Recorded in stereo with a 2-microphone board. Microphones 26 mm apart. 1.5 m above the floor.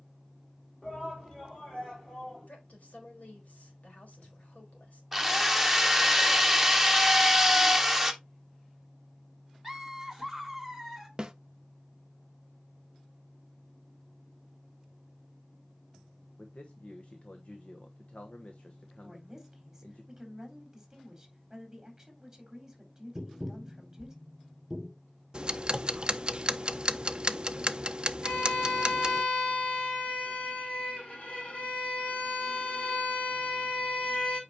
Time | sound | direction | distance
0.8 | a shout | 40° left (ahead or behind) | 4.5 m
2.5 | a woman speaking | 70° left (ahead or behind) | 4 m
5.1 | a drill | centre (ahead or behind) | 1.2 m
9.6 | laughter | centre (ahead or behind) | 3.5 m
11.2 | a snare drum | 25° right (ahead or behind) | 0.8 m
16.4 | a man speaking | 50° left (ahead or behind) | 1.1 m
19.0 | a woman speaking | 15° right (ahead or behind) | 4 m
23.1 | tapping | 20° right (ahead or behind) | 1.1 m
25.3 | ticking | 35° right (ahead or behind) | 0.5 m
28.2 | a violin | 55° left (ahead or behind) | 3 m